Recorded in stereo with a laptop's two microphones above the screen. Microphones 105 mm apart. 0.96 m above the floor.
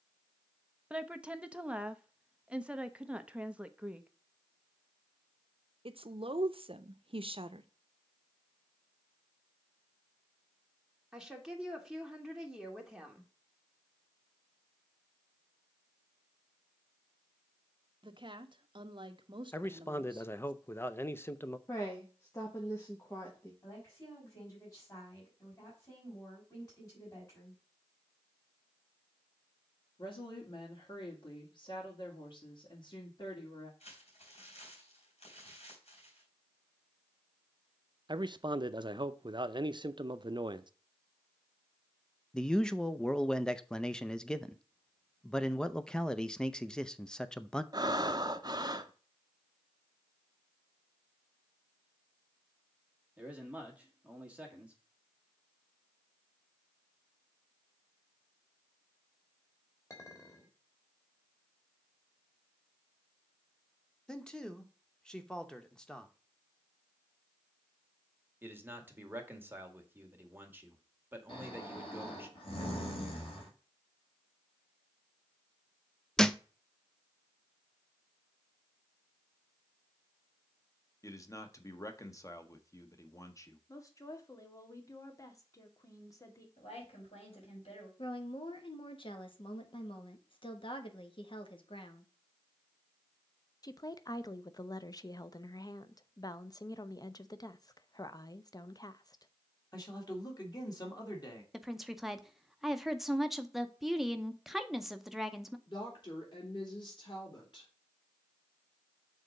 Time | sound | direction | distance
0.9 | a woman speaking | 10° right (ahead or behind) | 0.9 m
5.8 | a woman speaking | 60° right (ahead or behind) | 0.6 m
11.1 | a woman speaking | 5° right (ahead or behind) | 2 m
18.0 | a woman speaking | 50° right (ahead or behind) | 1.0 m
19.5 | a man speaking | 25° left (ahead or behind) | 0.7 m
21.7 | a woman speaking | 25° left (ahead or behind) | 1.5 m
23.6 | a woman speaking | 35° left (ahead or behind) | 4 m
30.0 | a woman speaking | 50° left (ahead or behind) | 2.5 m
33.8 | crumpling | 85° left | 3.5 m
38.1 | a man speaking | 45° right (ahead or behind) | 0.6 m
42.3 | a man speaking | 10° left (ahead or behind) | 0.6 m
47.7 | breathing | 40° right (ahead or behind) | 0.7 m
53.2 | a man speaking | 10° right (ahead or behind) | 1.7 m
59.9 | a clink | 30° left (ahead or behind) | 1.8 m
64.1 | a man speaking | 5° left (ahead or behind) | 0.8 m
68.4 | a man speaking | 20° right (ahead or behind) | 1.9 m
71.3 | snoring | 55° left (ahead or behind) | 3 m
76.2 | a thud | 5° left (ahead or behind) | 0.6 m
81.0 | a man speaking | 30° left (ahead or behind) | 0.8 m
83.7 | a woman speaking | 35° left (ahead or behind) | 2 m
86.6 | a woman speaking | 75° left (ahead or behind) | 4.5 m
88.0 | a woman speaking | 55° left (ahead or behind) | 1.5 m
93.6 | a woman speaking | 35° left (ahead or behind) | 0.5 m
99.7 | a man speaking | 40° left (ahead or behind) | 1.6 m
101.5 | a woman speaking | 5° right (ahead or behind) | 0.6 m
105.7 | a woman speaking | 50° left (ahead or behind) | 3 m